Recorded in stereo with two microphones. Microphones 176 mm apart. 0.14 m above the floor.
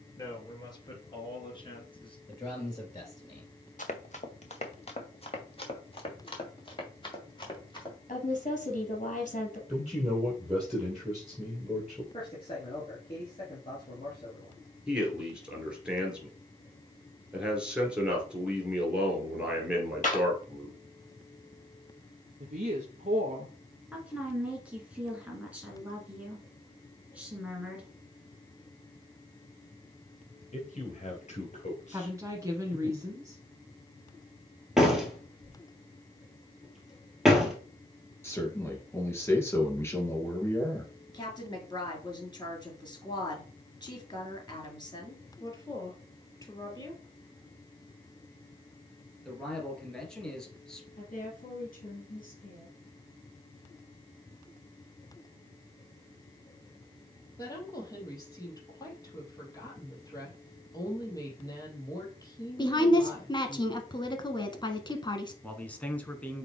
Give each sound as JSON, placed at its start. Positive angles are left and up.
{"t": 0.2, "sound": "a man speaking", "side_deg": 20, "distance_m": 3.0}
{"t": 2.3, "sound": "a man speaking", "side_deg": 25, "distance_m": 2.0}
{"t": 3.8, "sound": "running footsteps", "side_deg": 45, "distance_m": 1.4}
{"t": 8.1, "sound": "a woman speaking", "side_deg": 45, "distance_m": 3.0}
{"t": 9.7, "sound": "a man speaking", "side_deg": -5, "distance_m": 3.0}
{"t": 12.1, "sound": "a man speaking", "side_deg": 30, "distance_m": 2.5}
{"t": 14.9, "sound": "a man speaking", "side_deg": -5, "distance_m": 3.0}
{"t": 20.0, "sound": "a clap", "side_deg": 45, "distance_m": 3.0}
{"t": 22.4, "sound": "a woman speaking", "side_deg": -45, "distance_m": 1.4}
{"t": 23.9, "sound": "a woman speaking", "side_deg": -10, "distance_m": 1.9}
{"t": 30.5, "sound": "a man speaking", "side_deg": 40, "distance_m": 3.0}
{"t": 31.9, "sound": "a woman speaking", "side_deg": -15, "distance_m": 1.4}
{"t": 34.8, "sound": "a door slam", "side_deg": -5, "distance_m": 2.5}
{"t": 38.2, "sound": "a man speaking", "side_deg": 15, "distance_m": 2.5}
{"t": 41.1, "sound": "a woman speaking", "side_deg": 25, "distance_m": 2.5}
{"t": 45.4, "sound": "a woman speaking", "side_deg": 20, "distance_m": 2.5}
{"t": 49.2, "sound": "a man speaking", "side_deg": 5, "distance_m": 2.5}
{"t": 51.0, "sound": "a woman speaking", "side_deg": 45, "distance_m": 3.0}
{"t": 57.4, "sound": "a woman speaking", "side_deg": 20, "distance_m": 3.5}
{"t": 62.6, "sound": "a woman speaking", "side_deg": 25, "distance_m": 1.1}
{"t": 65.4, "sound": "a man speaking", "side_deg": 10, "distance_m": 1.2}